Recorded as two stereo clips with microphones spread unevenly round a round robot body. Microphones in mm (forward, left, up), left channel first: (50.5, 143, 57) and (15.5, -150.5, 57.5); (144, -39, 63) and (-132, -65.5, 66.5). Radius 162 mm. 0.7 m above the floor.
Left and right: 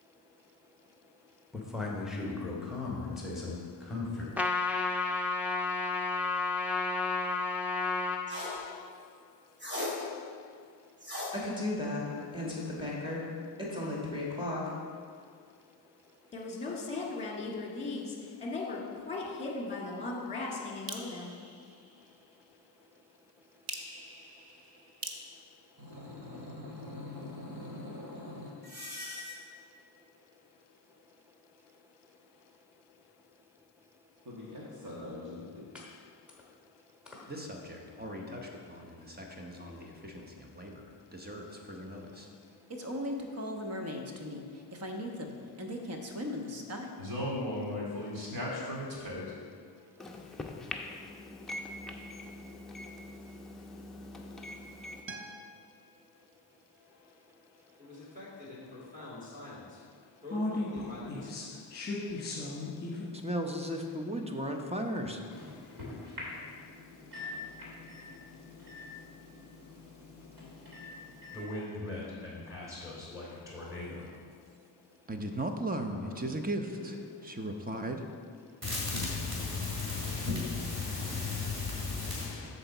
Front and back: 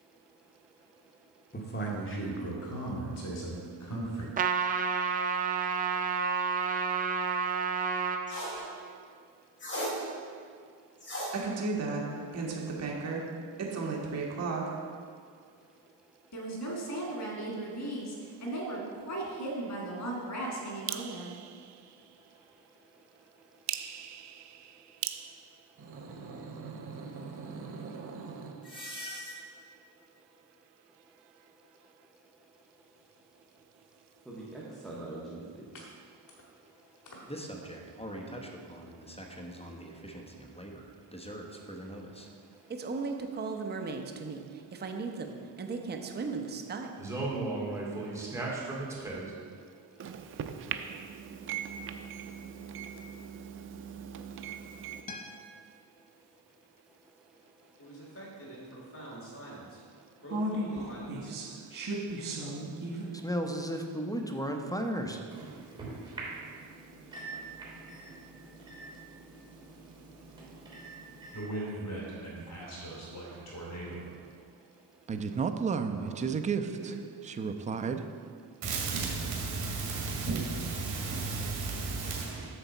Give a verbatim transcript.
When finally she would grow calmer and say something comforting. I could do that, answered the banker. It's only three o'clock. There was no sand around either of these, and they were quite hidden by the long grass hanging over them. This subject, already touched upon in the sections on the efficiency of labor, deserves further notice. It's only to call the mermaids to me if I need them, and they can't swim in the sky. Zomo rightfully snatched from its bed. It was affected in profound silence. Hardy puppies should be sown even. It smells as if the woods were on fire or something. The wind met and passed us like a tornado. I did not learn. It is a gift, she replied.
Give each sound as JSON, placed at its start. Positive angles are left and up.
{"t": 1.5, "sound": "a man speaking", "azimuth_deg": -10, "distance_m": 1.1}
{"t": 4.4, "sound": "a trumpet", "azimuth_deg": -175, "distance_m": 0.7}
{"t": 8.3, "sound": "tape being pulled", "azimuth_deg": -45, "distance_m": 1.9}
{"t": 11.3, "sound": "a woman speaking", "azimuth_deg": -170, "distance_m": 1.6}
{"t": 16.3, "sound": "a woman speaking", "azimuth_deg": 15, "distance_m": 1.8}
{"t": 20.9, "sound": "dripping", "azimuth_deg": -145, "distance_m": 0.5}
{"t": 25.8, "sound": "breathing", "azimuth_deg": -135, "distance_m": 0.9}
{"t": 28.6, "sound": "a squeak", "azimuth_deg": -65, "distance_m": 1.5}
{"t": 34.2, "sound": "a man speaking", "azimuth_deg": -80, "distance_m": 1.2}
{"t": 35.8, "sound": "chopping", "azimuth_deg": -10, "distance_m": 1.4}
{"t": 37.3, "sound": "a man speaking", "azimuth_deg": -55, "distance_m": 1.0}
{"t": 42.7, "sound": "a woman speaking", "azimuth_deg": -125, "distance_m": 0.9}
{"t": 47.0, "sound": "a man speaking", "azimuth_deg": -95, "distance_m": 2.0}
{"t": 50.0, "sound": "a microwave", "azimuth_deg": 170, "distance_m": 0.5}
{"t": 55.1, "sound": "a guitar", "azimuth_deg": -50, "distance_m": 0.8}
{"t": 57.8, "sound": "a man speaking", "azimuth_deg": -35, "distance_m": 2.5}
{"t": 60.3, "sound": "a woman speaking", "azimuth_deg": 155, "distance_m": 1.5}
{"t": 63.1, "sound": "a man speaking", "azimuth_deg": -55, "distance_m": 0.7}
{"t": 65.3, "sound": "a microwave", "azimuth_deg": -100, "distance_m": 3.0}
{"t": 71.3, "sound": "a man speaking", "azimuth_deg": -15, "distance_m": 3.0}
{"t": 75.1, "sound": "a woman speaking", "azimuth_deg": -130, "distance_m": 0.5}
{"t": 78.6, "sound": "a thud", "azimuth_deg": -150, "distance_m": 2.0}